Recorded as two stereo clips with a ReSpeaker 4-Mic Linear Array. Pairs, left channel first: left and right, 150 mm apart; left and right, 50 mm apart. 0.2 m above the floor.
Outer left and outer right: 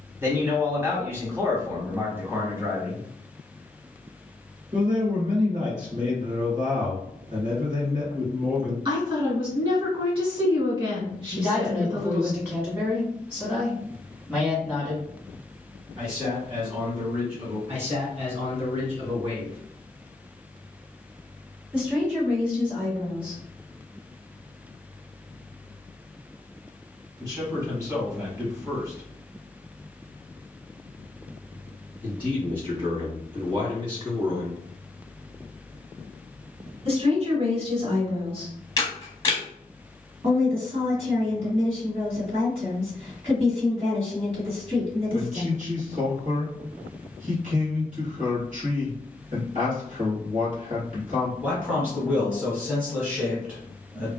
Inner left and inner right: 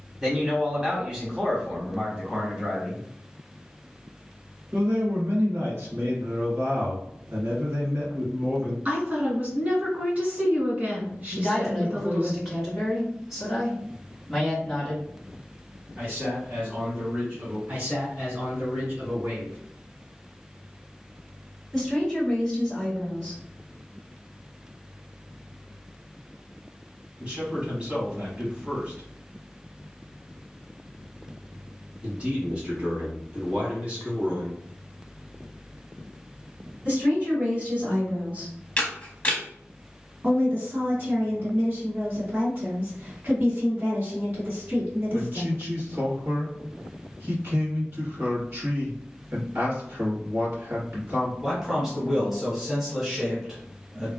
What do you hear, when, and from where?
0.2 s a man speaking: 20° right (ahead or behind), 1.0 m
4.7 s a man speaking: 60° right (ahead or behind), 2.0 m
8.8 s a woman speaking: 35° right (ahead or behind), 1.7 m
11.3 s a man speaking: 10° right (ahead or behind), 1.4 m
16.0 s a man speaking: 40° right (ahead or behind), 1.6 m
17.7 s a man speaking: 45° right (ahead or behind), 1.6 m
21.7 s a woman speaking: 10° right (ahead or behind), 1.6 m
27.2 s a man speaking: 25° right (ahead or behind), 1.4 m
32.0 s a man speaking: 35° right (ahead or behind), 1.8 m
36.9 s a woman speaking: 40° right (ahead or behind), 2.0 m
38.8 s a camera shutter: 25° left (ahead or behind), 1.2 m
40.2 s a woman speaking: 45° right (ahead or behind), 1.8 m
45.1 s a man speaking: 60° right (ahead or behind), 2.0 m
51.4 s a man speaking: 15° right (ahead or behind), 1.0 m